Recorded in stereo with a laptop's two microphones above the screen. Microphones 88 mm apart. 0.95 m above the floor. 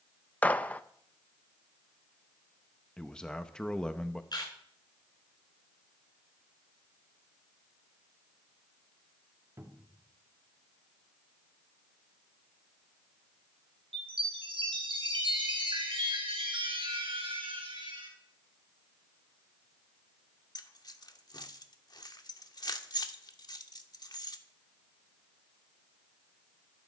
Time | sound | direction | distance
0.4 | a gunshot | 20° left (ahead or behind) | 0.5 m
3.0 | a man speaking | 10° left (ahead or behind) | 0.7 m
4.3 | a camera shutter | 50° left (ahead or behind) | 9.5 m
9.6 | a cupboard door | 30° right (ahead or behind) | 1.2 m
13.9 | a chime | 70° right (ahead or behind) | 4.5 m
20.6 | keys jangling | 50° left (ahead or behind) | 1.3 m